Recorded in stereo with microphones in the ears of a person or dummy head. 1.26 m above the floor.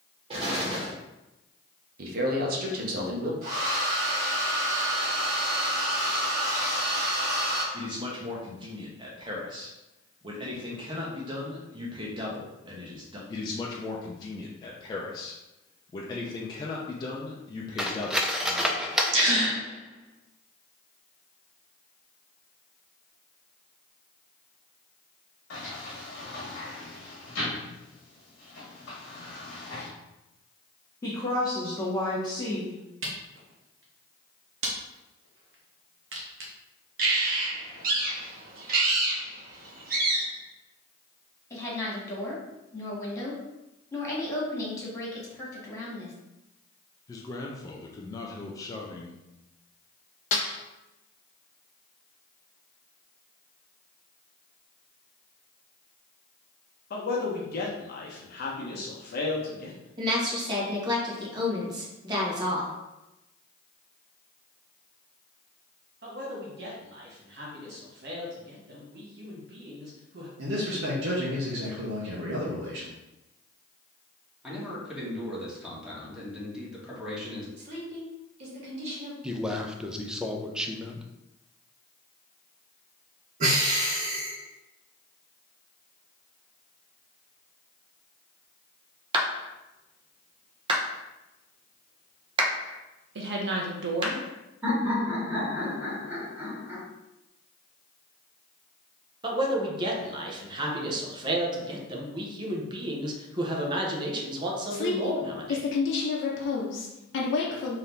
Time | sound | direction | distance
0.3 | an explosion | 40° right (ahead or behind) | 1.5 m
2.0 | a man speaking | 55° right (ahead or behind) | 1.0 m
3.4 | a hair dryer | 50° right (ahead or behind) | 1.4 m
7.7 | a man speaking | 25° right (ahead or behind) | 0.9 m
13.3 | a man speaking | 25° left (ahead or behind) | 0.6 m
17.8 | cutlery clinking | 5° right (ahead or behind) | 0.5 m
19.1 | a gasp | 85° right | 1.4 m
25.5 | a sliding door | 70° left (ahead or behind) | 1.3 m
31.0 | a woman speaking | 15° left (ahead or behind) | 0.8 m
33.0 | a camera shutter | 65° right (ahead or behind) | 0.9 m
37.0 | a bird | 60° right (ahead or behind) | 1.3 m
41.5 | a woman speaking | 15° left (ahead or behind) | 1.8 m
47.1 | a man speaking | 20° left (ahead or behind) | 0.5 m
50.3 | a snare drum | 35° left (ahead or behind) | 0.7 m
56.9 | a man speaking | 50° left (ahead or behind) | 1.0 m
60.0 | a woman speaking | 30° right (ahead or behind) | 1.5 m
66.0 | a man speaking | 50° right (ahead or behind) | 1.4 m
70.4 | a man speaking | 70° right (ahead or behind) | 0.8 m
74.4 | a man speaking | 5° right (ahead or behind) | 1.6 m
77.6 | a woman speaking | 45° right (ahead or behind) | 2.0 m
79.2 | a man speaking | 10° right (ahead or behind) | 0.5 m
83.4 | breathing | 45° right (ahead or behind) | 1.1 m
89.1 | a clap | 35° right (ahead or behind) | 1.0 m
93.2 | a woman speaking | 75° right (ahead or behind) | 0.6 m
94.6 | laughter | 10° right (ahead or behind) | 2 m
99.2 | a man speaking | 30° right (ahead or behind) | 0.9 m
104.7 | a woman speaking | 75° left (ahead or behind) | 0.7 m